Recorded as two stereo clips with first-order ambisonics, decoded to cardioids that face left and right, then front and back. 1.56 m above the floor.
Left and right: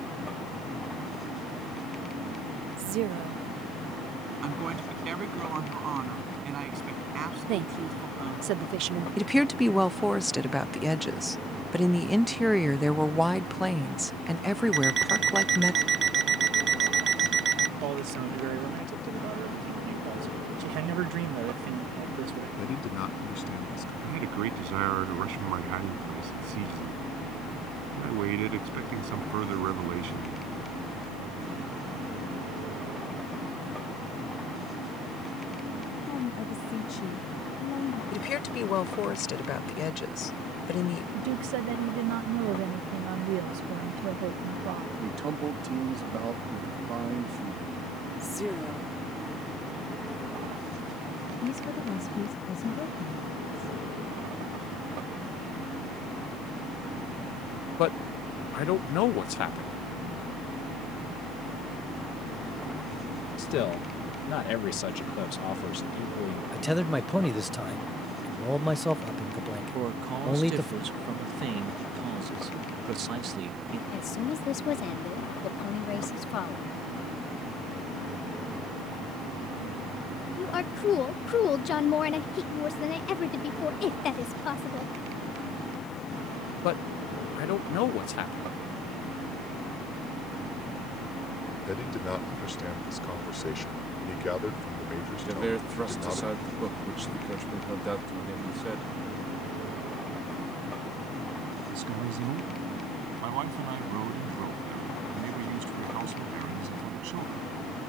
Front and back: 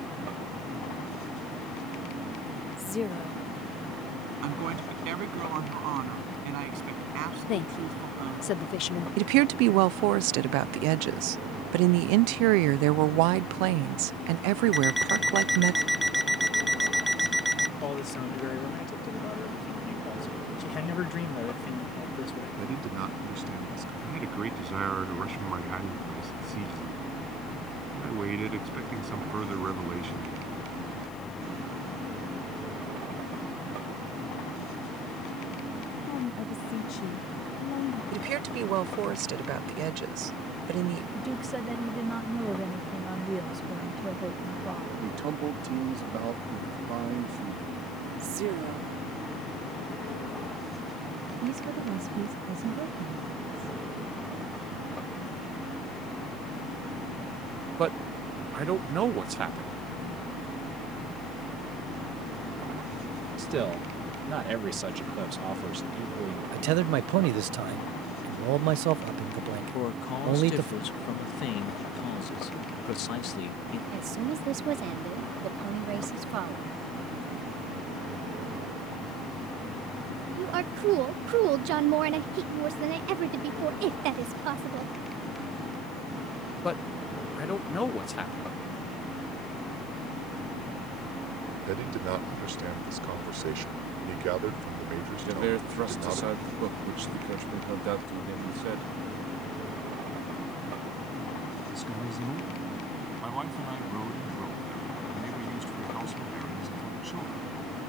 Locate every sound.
2.8 s a woman speaking: 70° right
4.4 s a woman speaking: 150° right
7.5 s a woman speaking: 50° right
9.2 s a woman speaking: straight behind
14.7 s an alarm clock: 100° right
17.8 s a man speaking: 60° right
22.6 s a man speaking: 135° left
24.0 s a man speaking: 110° right
36.0 s a woman speaking: 40° left
38.1 s a woman speaking: 140° left
41.1 s a woman speaking: 100° right
45.0 s a man speaking: 145° right
48.2 s a woman speaking: 175° left
51.4 s a woman speaking: 150° left
57.8 s a man speaking: 120° left
63.4 s a man speaking: 125° left
66.5 s a man speaking: straight behind
69.7 s a man speaking: 40° right
73.9 s a woman speaking: 140° left
80.4 s a woman speaking: 150° left
86.6 s a man speaking: 75° left
91.7 s a man speaking: 165° left
95.2 s a man speaking: 170° right
101.7 s a man speaking: 95° right
103.2 s a man speaking: 100° right